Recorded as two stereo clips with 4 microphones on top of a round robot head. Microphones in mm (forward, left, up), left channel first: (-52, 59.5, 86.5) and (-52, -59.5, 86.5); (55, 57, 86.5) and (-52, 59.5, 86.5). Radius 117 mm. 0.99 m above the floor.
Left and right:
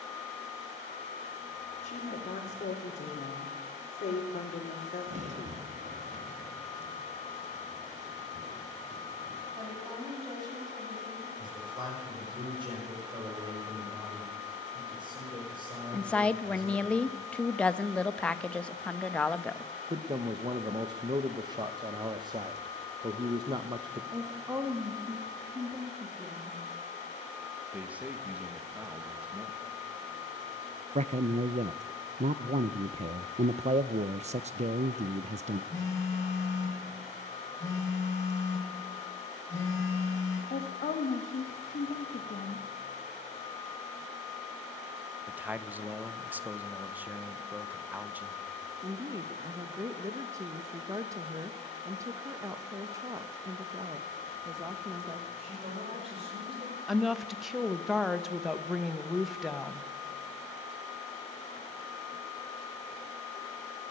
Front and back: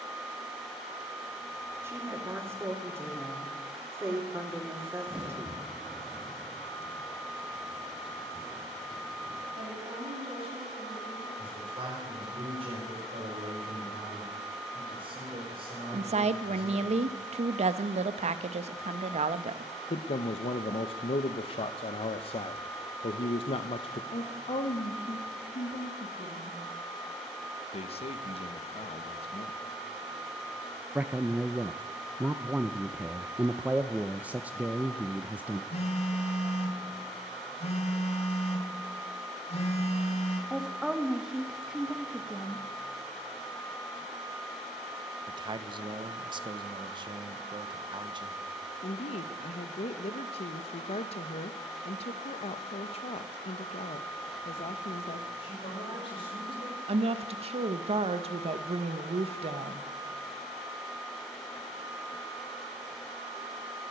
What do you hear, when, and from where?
1.8 s a woman speaking: 110° left, 3.5 m
5.1 s a crack: 100° right, 3 m
9.6 s a woman speaking: 145° right, 8 m
11.4 s a man speaking: 140° right, 5.5 m
15.9 s a woman speaking: 170° left, 1.2 m
19.9 s a man speaking: 35° right, 0.8 m
24.1 s a woman speaking: 25° right, 2.5 m
27.7 s a man speaking: 10° right, 1.6 m
30.9 s a man speaking: 105° right, 0.6 m
35.7 s a phone buzzing: 20° left, 4 m
40.5 s a woman speaking: 95° left, 2 m
45.3 s a man speaking: 160° right, 1.2 m
48.8 s a woman speaking: 25° right, 1.1 m
55.4 s a man speaking: 45° right, 6.5 m
56.9 s a woman speaking: 175° right, 1.4 m